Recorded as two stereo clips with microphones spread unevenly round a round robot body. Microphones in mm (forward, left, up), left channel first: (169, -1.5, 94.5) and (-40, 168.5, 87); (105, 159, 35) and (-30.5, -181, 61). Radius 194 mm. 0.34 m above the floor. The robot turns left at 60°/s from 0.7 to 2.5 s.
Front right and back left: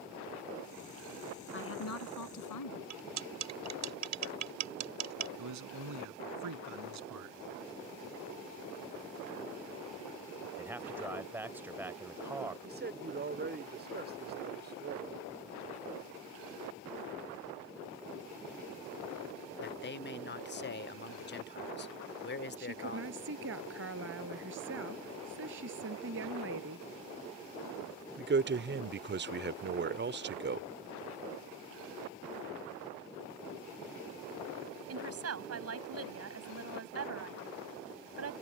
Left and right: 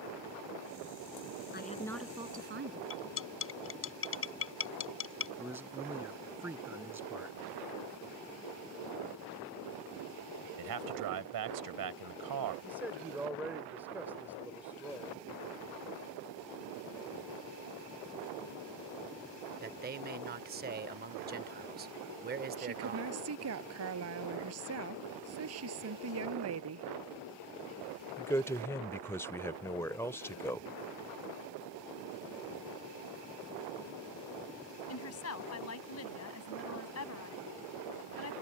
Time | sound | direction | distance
1.5 | a woman speaking | 5° left | ?
2.9 | cutlery clinking | 125° left | ?
5.4 | a man speaking | 165° left | ?
10.6 | a man speaking | 140° right | ?
12.6 | a man speaking | 160° left | ?
19.6 | a man speaking | 55° right | ?
22.6 | a woman speaking | 165° right | ?
28.2 | a man speaking | 145° left | ?
34.9 | a woman speaking | 115° left | ?